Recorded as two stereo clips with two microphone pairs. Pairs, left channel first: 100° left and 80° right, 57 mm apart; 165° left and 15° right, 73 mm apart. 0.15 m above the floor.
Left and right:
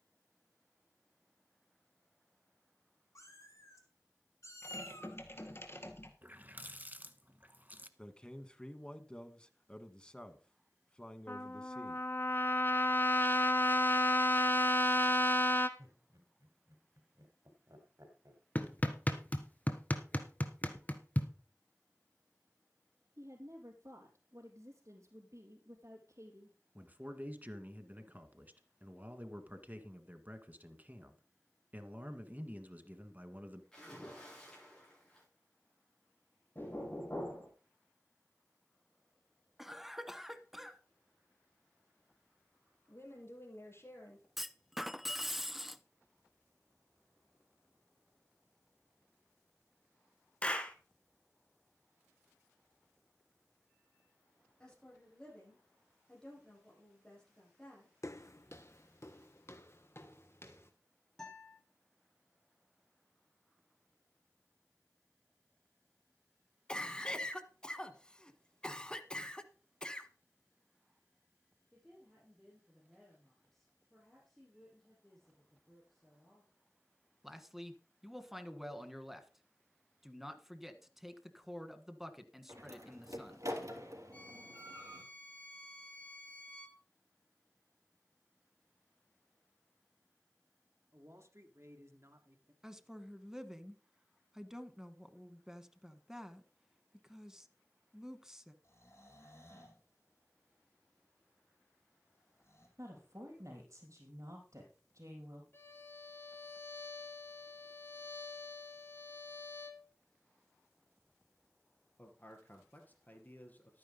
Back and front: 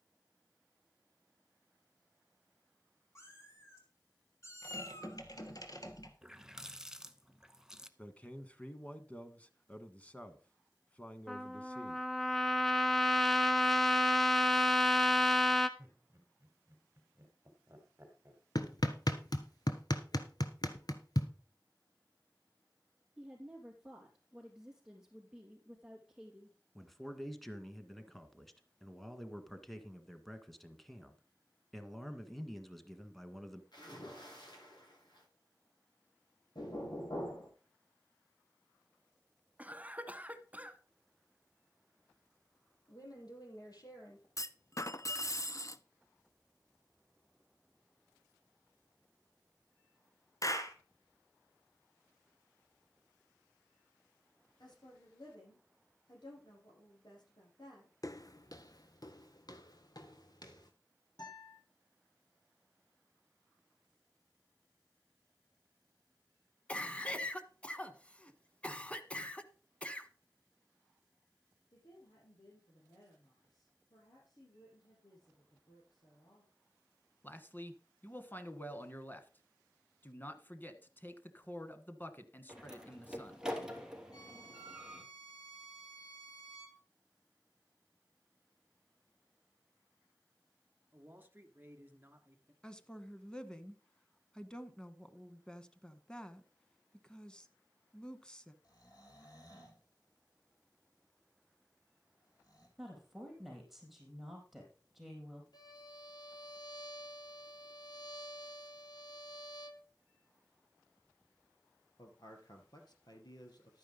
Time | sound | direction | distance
3.1 | a cat meowing | 120° left | 3.5 m
4.6 | typing on a keyboard | 140° left | 1.9 m
6.2 | a running tap | 90° right | 0.8 m
8.0 | a man speaking | 140° left | 1.2 m
11.3 | a trumpet | 75° left | 1.0 m
15.8 | laughter | 70° right | 4 m
18.6 | hammering | 160° left | 1.3 m
23.2 | a woman speaking | 100° right | 3.5 m
26.8 | a man speaking | 110° right | 1.4 m
33.7 | a splash | straight behind | 9.5 m
36.5 | knocking | 155° left | 4.5 m
39.6 | a cough | 5° right | 1.0 m
42.9 | a woman speaking | 140° left | 5.5 m
44.4 | a clunk | 165° right | 0.5 m
50.4 | a clap | 165° left | 1.7 m
54.6 | a woman speaking | 175° left | 8 m
58.0 | footsteps | 130° left | 0.7 m
61.2 | a guitar | 175° right | 7 m
66.7 | a cough | 140° left | 1.1 m
71.7 | a woman speaking | 175° right | 5 m
77.2 | a man speaking | 160° right | 1.5 m
82.5 | a door slam | 95° right | 2.5 m
84.1 | a violin | 160° left | 3 m
90.9 | a man speaking | 70° right | 1.9 m
92.6 | a woman speaking | 140° right | 1.1 m
98.6 | snoring | 135° left | 6 m
102.8 | a woman speaking | 105° right | 4.5 m
105.5 | a violin | 145° left | 2 m
112.0 | a man speaking | 155° left | 3 m